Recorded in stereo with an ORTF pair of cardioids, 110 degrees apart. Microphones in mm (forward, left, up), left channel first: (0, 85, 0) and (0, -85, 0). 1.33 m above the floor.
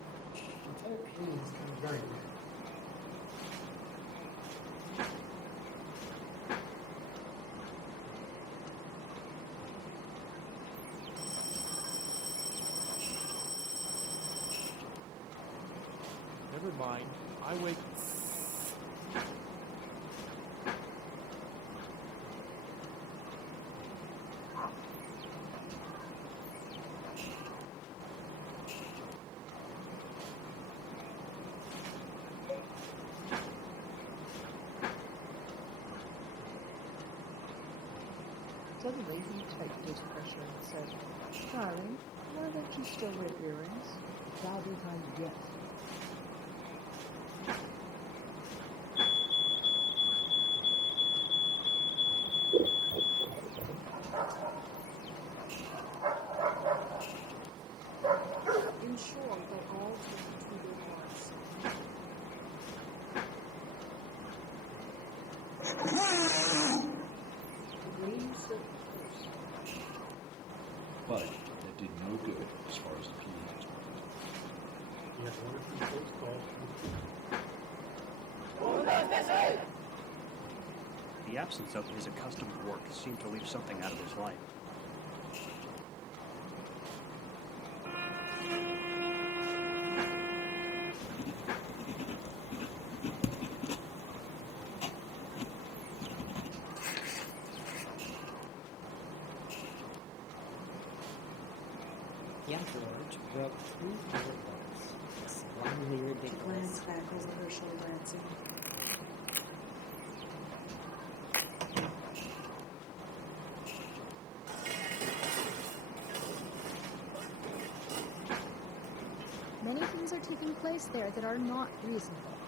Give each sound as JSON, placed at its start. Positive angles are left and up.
{"t": 0.6, "sound": "a man speaking", "azimuth_deg": 65, "distance_m": 5.5}
{"t": 11.2, "sound": "a bell", "azimuth_deg": -5, "distance_m": 3.5}
{"t": 16.5, "sound": "a man speaking", "azimuth_deg": -35, "distance_m": 0.7}
{"t": 17.9, "sound": "a hiss", "azimuth_deg": -50, "distance_m": 1.7}
{"t": 24.5, "sound": "a whoosh", "azimuth_deg": 20, "distance_m": 1.2}
{"t": 32.5, "sound": "a cowbell", "azimuth_deg": 15, "distance_m": 0.6}
{"t": 38.8, "sound": "a woman speaking", "azimuth_deg": -25, "distance_m": 2.0}
{"t": 44.3, "sound": "a man speaking", "azimuth_deg": 25, "distance_m": 1.4}
{"t": 49.0, "sound": "a fire alarm", "azimuth_deg": 50, "distance_m": 6.5}
{"t": 52.3, "sound": "scissors", "azimuth_deg": -40, "distance_m": 0.8}
{"t": 53.9, "sound": "a dog barking", "azimuth_deg": -25, "distance_m": 3.0}
{"t": 58.8, "sound": "a woman speaking", "azimuth_deg": -55, "distance_m": 1.5}
{"t": 65.6, "sound": "a scream", "azimuth_deg": 15, "distance_m": 1.1}
{"t": 67.8, "sound": "a woman speaking", "azimuth_deg": 35, "distance_m": 4.0}
{"t": 71.1, "sound": "a man speaking", "azimuth_deg": -35, "distance_m": 3.0}
{"t": 75.2, "sound": "a man speaking", "azimuth_deg": -25, "distance_m": 5.0}
{"t": 76.8, "sound": "a thud", "azimuth_deg": -30, "distance_m": 3.5}
{"t": 78.6, "sound": "a shout", "azimuth_deg": -50, "distance_m": 0.9}
{"t": 81.2, "sound": "a man speaking", "azimuth_deg": 0, "distance_m": 1.6}
{"t": 87.8, "sound": "a violin", "azimuth_deg": -10, "distance_m": 3.5}
{"t": 91.0, "sound": "writing", "azimuth_deg": 35, "distance_m": 1.6}
{"t": 96.7, "sound": "crumpling", "azimuth_deg": 65, "distance_m": 3.5}
{"t": 102.5, "sound": "a man speaking", "azimuth_deg": 40, "distance_m": 1.2}
{"t": 106.3, "sound": "a woman speaking", "azimuth_deg": 55, "distance_m": 3.0}
{"t": 108.5, "sound": "a camera shutter", "azimuth_deg": 10, "distance_m": 1.6}
{"t": 111.6, "sound": "a door slam", "azimuth_deg": -45, "distance_m": 1.3}
{"t": 114.5, "sound": "dishes clattering", "azimuth_deg": -50, "distance_m": 1.0}
{"t": 119.6, "sound": "a woman speaking", "azimuth_deg": 20, "distance_m": 0.6}